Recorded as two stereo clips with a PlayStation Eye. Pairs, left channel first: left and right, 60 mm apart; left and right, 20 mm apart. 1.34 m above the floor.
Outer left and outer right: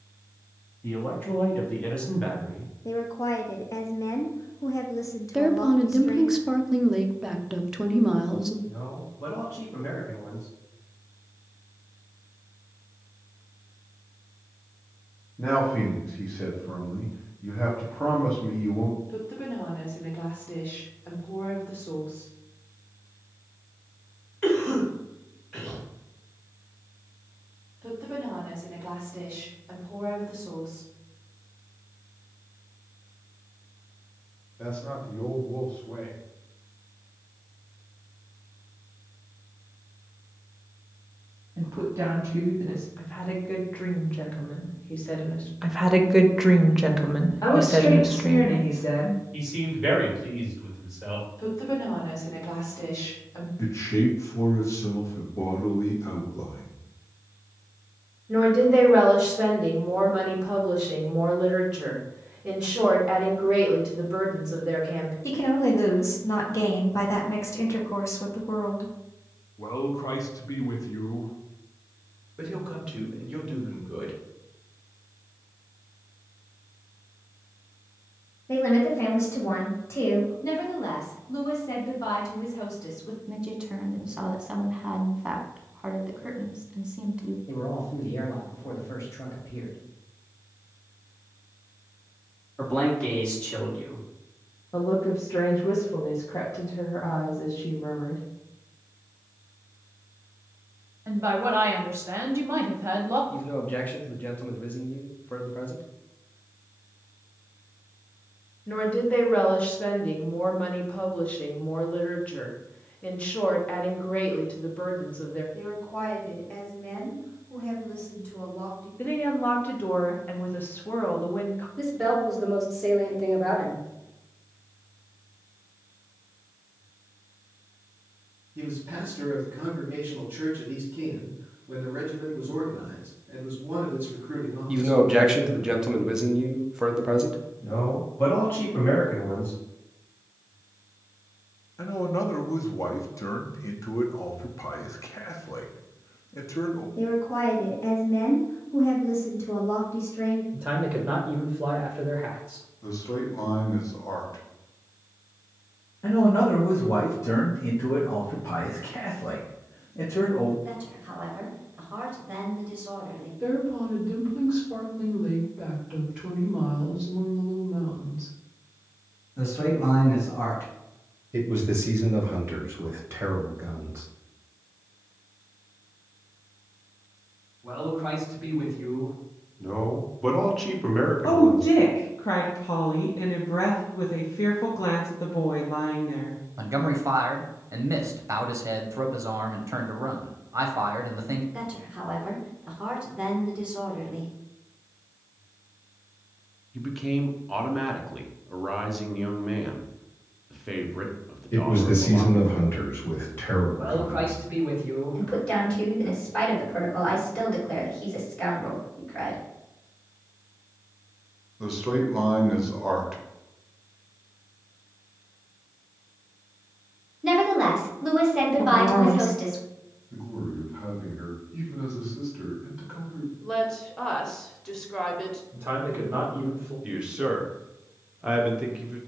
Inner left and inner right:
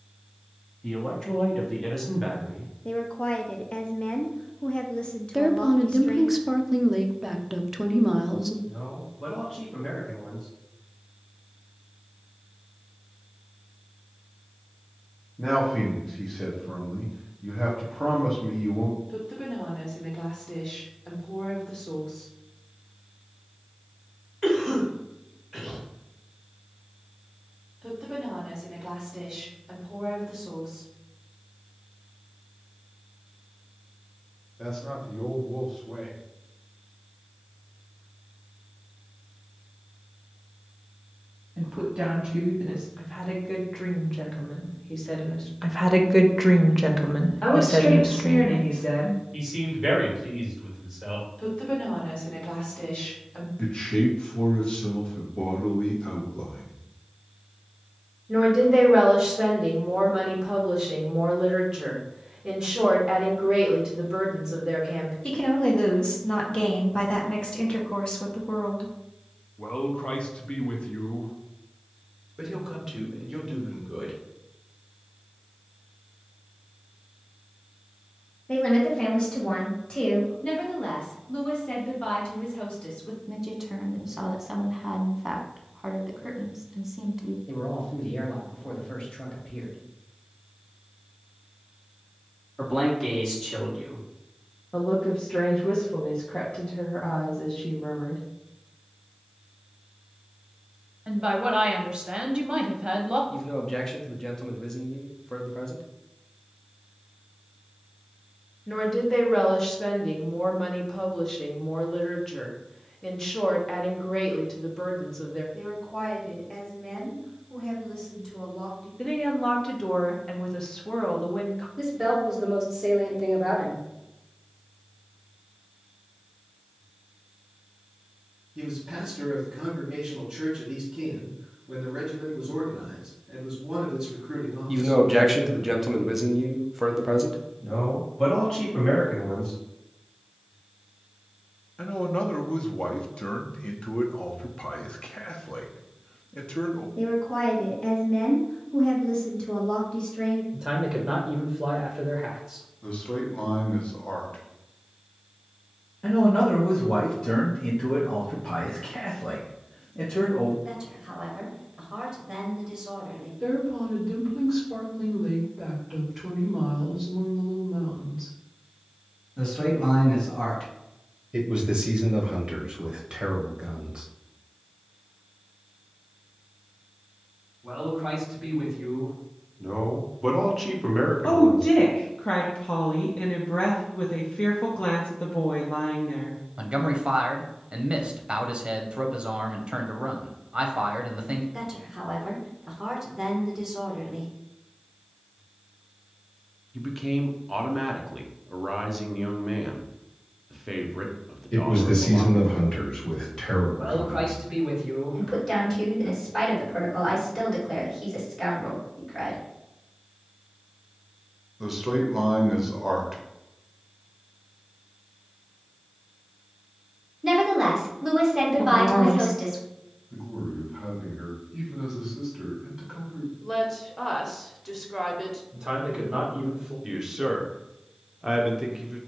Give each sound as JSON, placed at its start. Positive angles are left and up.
{"t": 0.8, "sound": "a man speaking", "side_deg": 40, "distance_m": 1.4}
{"t": 2.9, "sound": "a woman speaking", "side_deg": 65, "distance_m": 0.6}
{"t": 5.3, "sound": "a woman speaking", "side_deg": -10, "distance_m": 0.5}
{"t": 8.7, "sound": "a man speaking", "side_deg": 45, "distance_m": 1.1}
{"t": 15.4, "sound": "a man speaking", "side_deg": 20, "distance_m": 0.9}
{"t": 19.1, "sound": "a woman speaking", "side_deg": 40, "distance_m": 0.8}
{"t": 24.4, "sound": "a cough", "side_deg": 15, "distance_m": 2.0}
{"t": 27.8, "sound": "a woman speaking", "side_deg": -15, "distance_m": 1.4}
{"t": 34.6, "sound": "a man speaking", "side_deg": 20, "distance_m": 1.3}
{"t": 41.6, "sound": "a woman speaking", "side_deg": -55, "distance_m": 0.8}
{"t": 43.0, "sound": "a woman speaking", "side_deg": 25, "distance_m": 0.9}
{"t": 45.6, "sound": "a woman speaking", "side_deg": -5, "distance_m": 0.6}
{"t": 47.4, "sound": "a woman speaking", "side_deg": 75, "distance_m": 1.1}
{"t": 49.3, "sound": "a man speaking", "side_deg": -10, "distance_m": 1.6}
{"t": 51.4, "sound": "a woman speaking", "side_deg": 85, "distance_m": 1.6}
{"t": 53.6, "sound": "a man speaking", "side_deg": 55, "distance_m": 1.2}
{"t": 58.3, "sound": "a woman speaking", "side_deg": -15, "distance_m": 1.1}
{"t": 65.2, "sound": "a woman speaking", "side_deg": 55, "distance_m": 0.9}
{"t": 69.6, "sound": "a man speaking", "side_deg": 75, "distance_m": 0.7}
{"t": 72.4, "sound": "a man speaking", "side_deg": -15, "distance_m": 1.2}
{"t": 78.5, "sound": "a woman speaking", "side_deg": 50, "distance_m": 1.0}
{"t": 80.4, "sound": "a woman speaking", "side_deg": 75, "distance_m": 1.4}
{"t": 83.3, "sound": "a woman speaking", "side_deg": -15, "distance_m": 0.8}
{"t": 87.5, "sound": "a man speaking", "side_deg": 55, "distance_m": 1.1}
{"t": 92.6, "sound": "a man speaking", "side_deg": 20, "distance_m": 1.8}
{"t": 94.7, "sound": "a woman speaking", "side_deg": 65, "distance_m": 0.9}
{"t": 101.1, "sound": "a woman speaking", "side_deg": -50, "distance_m": 0.9}
{"t": 103.3, "sound": "a man speaking", "side_deg": 30, "distance_m": 0.6}
{"t": 108.7, "sound": "a woman speaking", "side_deg": 20, "distance_m": 0.9}
{"t": 115.5, "sound": "a woman speaking", "side_deg": 25, "distance_m": 1.9}
{"t": 119.0, "sound": "a woman speaking", "side_deg": 35, "distance_m": 0.7}
{"t": 121.8, "sound": "a woman speaking", "side_deg": 0, "distance_m": 1.5}
{"t": 128.6, "sound": "a man speaking", "side_deg": -35, "distance_m": 1.3}
{"t": 134.7, "sound": "a man speaking", "side_deg": -10, "distance_m": 0.7}
{"t": 137.6, "sound": "a man speaking", "side_deg": 35, "distance_m": 1.8}
{"t": 141.8, "sound": "a man speaking", "side_deg": 65, "distance_m": 0.6}
{"t": 147.0, "sound": "a woman speaking", "side_deg": 45, "distance_m": 1.1}
{"t": 150.5, "sound": "a man speaking", "side_deg": -20, "distance_m": 0.5}
{"t": 152.8, "sound": "a man speaking", "side_deg": 80, "distance_m": 0.9}
{"t": 156.0, "sound": "a man speaking", "side_deg": 55, "distance_m": 0.7}
{"t": 160.7, "sound": "a woman speaking", "side_deg": -25, "distance_m": 1.3}
{"t": 163.4, "sound": "a woman speaking", "side_deg": -10, "distance_m": 1.4}
{"t": 169.4, "sound": "a man speaking", "side_deg": 50, "distance_m": 1.7}
{"t": 171.3, "sound": "a man speaking", "side_deg": -40, "distance_m": 0.8}
{"t": 177.6, "sound": "a man speaking", "side_deg": -5, "distance_m": 1.8}
{"t": 179.6, "sound": "a man speaking", "side_deg": 0, "distance_m": 0.9}
{"t": 181.2, "sound": "a woman speaking", "side_deg": 85, "distance_m": 0.6}
{"t": 186.6, "sound": "a man speaking", "side_deg": -55, "distance_m": 0.7}
{"t": 191.5, "sound": "a woman speaking", "side_deg": -20, "distance_m": 1.0}
{"t": 196.7, "sound": "a man speaking", "side_deg": 0, "distance_m": 0.7}
{"t": 201.5, "sound": "a man speaking", "side_deg": 40, "distance_m": 1.7}
{"t": 203.8, "sound": "a man speaking", "side_deg": -30, "distance_m": 1.5}
{"t": 205.1, "sound": "a woman speaking", "side_deg": 20, "distance_m": 2.0}
{"t": 211.6, "sound": "a man speaking", "side_deg": -5, "distance_m": 0.6}
{"t": 217.2, "sound": "a woman speaking", "side_deg": -10, "distance_m": 1.3}
{"t": 218.6, "sound": "a woman speaking", "side_deg": 55, "distance_m": 1.1}
{"t": 220.1, "sound": "a man speaking", "side_deg": -10, "distance_m": 1.7}
{"t": 223.4, "sound": "a woman speaking", "side_deg": 10, "distance_m": 0.8}
{"t": 225.5, "sound": "a man speaking", "side_deg": -35, "distance_m": 1.5}
{"t": 226.8, "sound": "a man speaking", "side_deg": -15, "distance_m": 0.8}